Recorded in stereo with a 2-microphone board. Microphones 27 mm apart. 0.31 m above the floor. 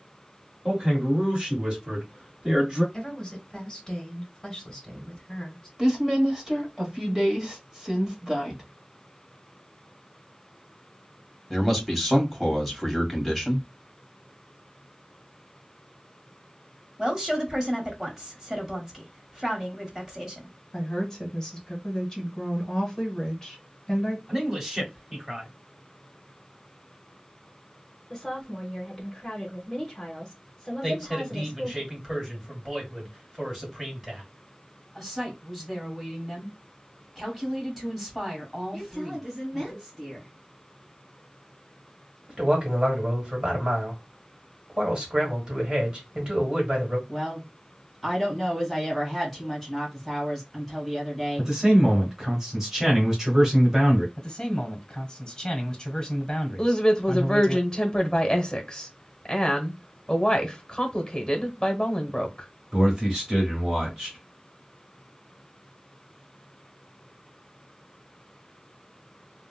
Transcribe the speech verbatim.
"Oh, Kangaroo," she whispered, "they are dr—" Ever was it fast day and fleshless day with her. This minister a few days since died. There must be some cause for your condition. "Well, show the person up at once," said Oblonsky, frowning with vexation. "I heard," said Missus Pepper, "that you'd grown awfully rich, and I—" "An English ship!" he cried. The sophomore year had been crowded with many trials, some of them positive. Things had indeed been shaping Pershing from boyhood for a supreme task. A sight was there awaiting them, calculated to inspire all Your three. Your talent is immense, dear. After walking along the road for about a mile, Quarles scrambled through a hedge into a wood by the road. Well, I don't know as I ever had too much in office hours until the other day. At the same moment, Constance Channing was traversing the boundary. At the same moment, Constance Channing was traversing the boundary. Elizabeth was a virgin tempered by Essex. Anne, a wife complicated by Bolingbroke. Dorothy stood and watched.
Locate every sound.
0.7 s a man speaking: 25° right (ahead or behind), 1.6 m
2.9 s a woman speaking: 20° left (ahead or behind), 1.5 m
5.8 s a woman speaking: 25° right (ahead or behind), 1.2 m
11.5 s a man speaking: 5° right (ahead or behind), 2.0 m
17.0 s a woman speaking: 20° right (ahead or behind), 1.4 m
20.7 s a woman speaking: 20° left (ahead or behind), 1.2 m
24.3 s a man speaking: 20° right (ahead or behind), 1.3 m
28.1 s a woman speaking: 10° left (ahead or behind), 1.0 m
30.8 s a man speaking: 15° right (ahead or behind), 2 m
35.0 s a woman speaking: 10° right (ahead or behind), 2 m
38.7 s a woman speaking: centre (ahead or behind), 2 m
42.3 s a man speaking: 40° right (ahead or behind), 1.5 m
47.1 s a woman speaking: centre (ahead or behind), 1.9 m
51.4 s a man speaking: 10° right (ahead or behind), 1.2 m
54.2 s a man speaking: 25° left (ahead or behind), 1.4 m
56.6 s a woman speaking: 15° left (ahead or behind), 0.9 m
62.7 s a man speaking: 25° right (ahead or behind), 1.2 m